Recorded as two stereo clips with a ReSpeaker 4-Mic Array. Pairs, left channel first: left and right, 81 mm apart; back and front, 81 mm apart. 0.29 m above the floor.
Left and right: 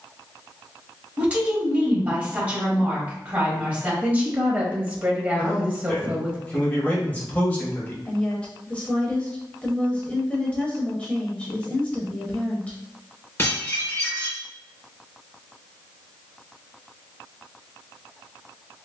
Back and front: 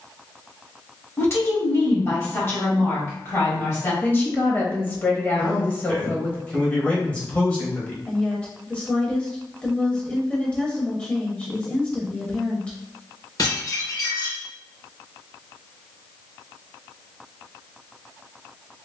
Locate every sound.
1.2 s a woman speaking: 150° right, 1.7 m
4.0 s a woman speaking: 140° right, 1.0 m
5.4 s a man speaking: 130° left, 1.3 m
8.1 s a woman speaking: 130° left, 0.9 m
13.4 s dishes clattering: 150° left, 1.8 m